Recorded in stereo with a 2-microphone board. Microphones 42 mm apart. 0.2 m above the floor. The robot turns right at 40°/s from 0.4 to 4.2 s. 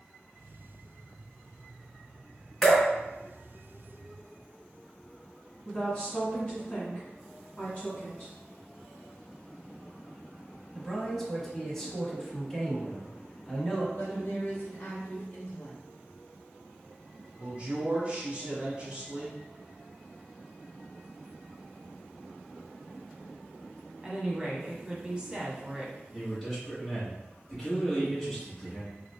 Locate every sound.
2.6 s dripping: 10° left (ahead or behind), 1.9 m; by 2.8 s 15° left (ahead or behind), 1.9 m
5.7 s a woman speaking: 25° left (ahead or behind), 1.9 m
10.7 s a man speaking: 10° left (ahead or behind), 1.1 m
13.9 s a woman speaking: 40° left (ahead or behind), 1.2 m
17.4 s a man speaking: 30° right (ahead or behind), 1.4 m
24.0 s a woman speaking: 25° right (ahead or behind), 1.0 m
26.1 s a man speaking: centre (ahead or behind), 2.0 m